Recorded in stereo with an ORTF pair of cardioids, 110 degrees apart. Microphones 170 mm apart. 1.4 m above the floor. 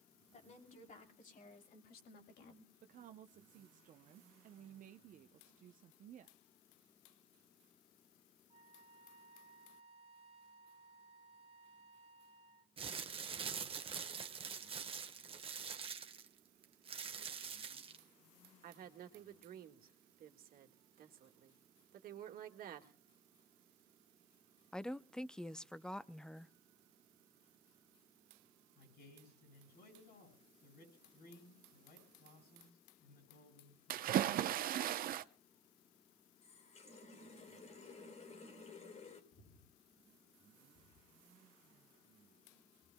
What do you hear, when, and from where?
0.3 s a woman speaking: 40° left, 4 m; by 2.7 s 80° left, 2.5 m
2.8 s a woman speaking: 50° right, 0.7 m
8.5 s a flute: 35° right, 1.0 m
12.8 s crumpling: 35° right, 1.4 m
18.6 s a woman speaking: 60° right, 1.9 m
24.7 s a woman speaking: 5° left, 0.6 m
28.8 s a man speaking: 70° left, 8.5 m
33.9 s a splash: 60° right, 0.8 m
36.4 s a running tap: 45° left, 4 m
39.3 s breathing: 60° left, 5 m